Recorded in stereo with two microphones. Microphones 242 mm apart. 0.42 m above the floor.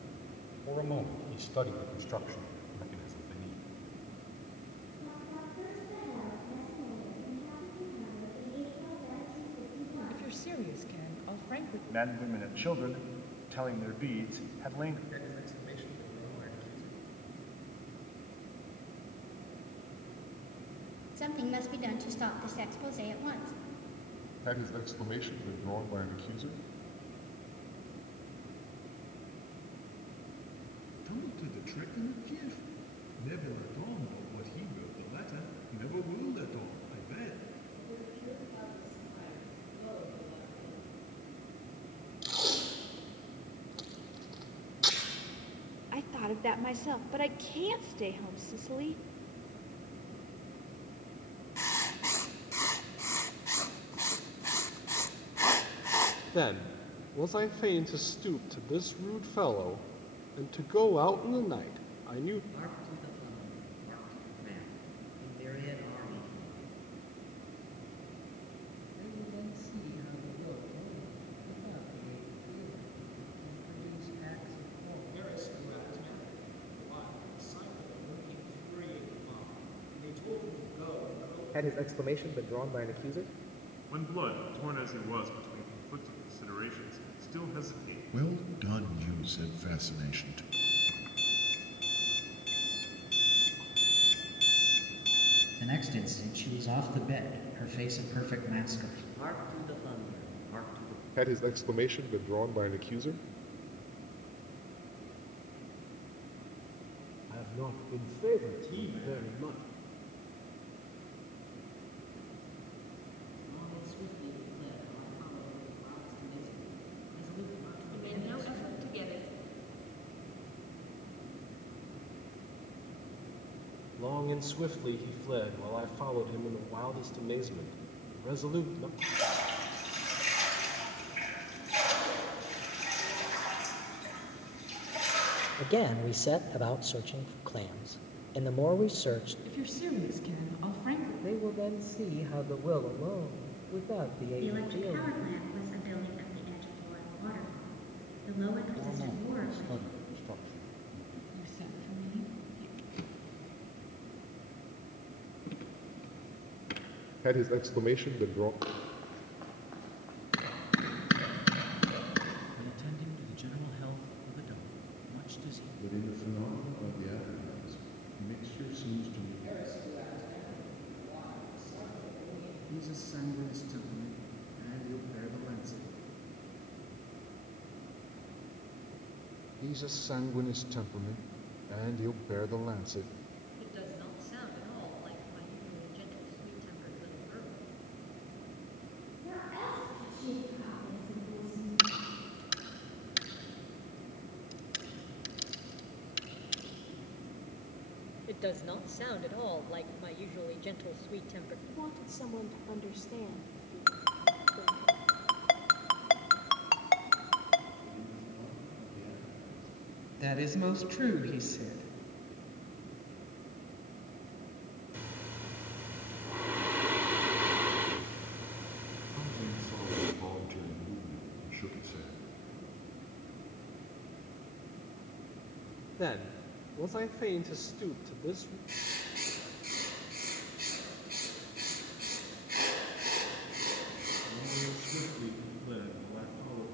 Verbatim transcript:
For a moment, he studied the construction mechanism beneath. If you're serious, Ken, I'll frankly... Men, women, and children, telling their beads, had lingered. Something must be done to stop this expose at once. Had his exclamation been drawn by an accuser? Come to the trick and the gift. Never let on but what he wrote the letter. Never will let on, I bet. I thought of that myself, but I can't stay home, Cicely. Then was I fain to stoop to this rude fellow, and to go out in the night. I knew. Mark to the following, mark to the command, in myriad army. They will then see how the world without creating fear and produce acts of war. Heresy wept method, but the sight of the lurking, infuriated mob, they told him to go. Had his exclamation been drawn by an accuser? When Blood, torn as he was between conflicting considerations, still hesitated. Well done, you, said Fascination to The next instant, she was off the bed, her face a perfect mask of hark to the thunder, hark to the... Had his exclamation been drawn by an accuser? I have not been favored very much. Long and swiftly he fled, while I followed him in the wildest amazement, resolute not... Again, we set about searching for clams, and the more we searched... If you're serious, Ken, I'll frankly... They will then see how the will alone, without the aid of the electric power plant was a building at the edge of the Blood waterfall. The low and resistant war of construction. You sent for me? Had his exclamation been drawn? In attending to the general health of the dog, much disease. But in the phenomena of the afterlives, mixture seems to me. He's a sanguineous gentleman, and he'll bear the lancet. He's a sanguineous temperament, and he'll bear the lancet. It does not sound at all like my usual gentle, sweet-tempered little girl. It does not sound at all like my usually gentle, sweet-tempered. I wanted someone to understand. That is most true, he said. Hamzin saw the voluntary movement and shook his head. Then was I fain to stoop to this? Swiftly fled while I followed.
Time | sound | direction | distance
0.7 | a man speaking | 40° left (ahead or behind) | 2.5 m
5.0 | a woman speaking | 25° right (ahead or behind) | 7 m
10.1 | a woman speaking | 45° left (ahead or behind) | 1.9 m
11.9 | a man speaking | 10° right (ahead or behind) | 2 m
15.1 | a man speaking | 60° left (ahead or behind) | 6 m
21.2 | a woman speaking | 40° right (ahead or behind) | 3 m
24.4 | a man speaking | 25° left (ahead or behind) | 2 m
31.1 | a man speaking | 40° left (ahead or behind) | 3 m
37.8 | a woman speaking | 80° right | 9 m
42.2 | tape being pulled | 20° right (ahead or behind) | 4 m
45.9 | a woman speaking | 35° right (ahead or behind) | 0.9 m
51.6 | writing | 10° left (ahead or behind) | 0.9 m
56.3 | a man speaking | 20° left (ahead or behind) | 0.8 m
62.5 | a man speaking | 40° right (ahead or behind) | 5 m
69.0 | a man speaking | 50° right (ahead or behind) | 3.5 m
75.1 | a man speaking | 65° right (ahead or behind) | 4.5 m
81.5 | a man speaking | 10° right (ahead or behind) | 1.2 m
83.9 | a man speaking | 15° right (ahead or behind) | 4 m
88.1 | a man speaking | 65° right (ahead or behind) | 1.9 m
90.5 | an alarm clock | 5° left (ahead or behind) | 2.5 m
95.6 | a man speaking | 40° right (ahead or behind) | 3.5 m
99.2 | a man speaking | 65° right (ahead or behind) | 6 m
101.2 | a man speaking | 35° right (ahead or behind) | 0.9 m
107.3 | a man speaking | 20° right (ahead or behind) | 1.8 m
108.6 | a man speaking | 20° right (ahead or behind) | 5.5 m
113.5 | a man speaking | 65° right (ahead or behind) | 4.5 m
117.9 | a woman speaking | 75° right (ahead or behind) | 4 m
124.0 | a man speaking | 20° right (ahead or behind) | 1.8 m
129.0 | a splash | 30° right (ahead or behind) | 4.5 m
135.6 | a man speaking | 25° left (ahead or behind) | 1.0 m
139.4 | a woman speaking | 65° right (ahead or behind) | 3.5 m
141.2 | a man speaking | 10° right (ahead or behind) | 1.7 m
144.4 | a woman speaking | 50° right (ahead or behind) | 6 m
148.8 | a man speaking | 25° right (ahead or behind) | 2.0 m
151.3 | a woman speaking | 30° right (ahead or behind) | 4 m
152.8 | a drawer | 45° left (ahead or behind) | 1.7 m
157.2 | a man speaking | 35° right (ahead or behind) | 0.9 m
158.6 | running footsteps | 15° right (ahead or behind) | 8.5 m
160.3 | a clap | 55° left (ahead or behind) | 4 m
162.6 | a man speaking | 65° right (ahead or behind) | 2.5 m
165.8 | a man speaking | 15° left (ahead or behind) | 7 m
169.4 | a man speaking | 35° right (ahead or behind) | 8 m
172.7 | a man speaking | 15° right (ahead or behind) | 5.5 m
179.6 | a man speaking | 20° right (ahead or behind) | 0.9 m
183.6 | a woman speaking | 70° right (ahead or behind) | 5 m
189.2 | a woman speaking | 10° right (ahead or behind) | 8.5 m
191.8 | a crack | 50° left (ahead or behind) | 2.0 m
198.3 | a woman speaking | 45° left (ahead or behind) | 1.3 m
201.7 | a woman speaking | 30° left (ahead or behind) | 1.4 m
203.9 | a ringtone | 55° left (ahead or behind) | 0.7 m
207.8 | a man speaking | 40° right (ahead or behind) | 8 m
210.2 | a woman speaking | 35° right (ahead or behind) | 2 m
214.9 | breathing | 10° right (ahead or behind) | 1.2 m
219.1 | a man speaking | 10° right (ahead or behind) | 4 m
226.0 | a man speaking | 15° left (ahead or behind) | 0.8 m
228.7 | writing | 40° right (ahead or behind) | 3.5 m
234.3 | a man speaking | 55° right (ahead or behind) | 4.5 m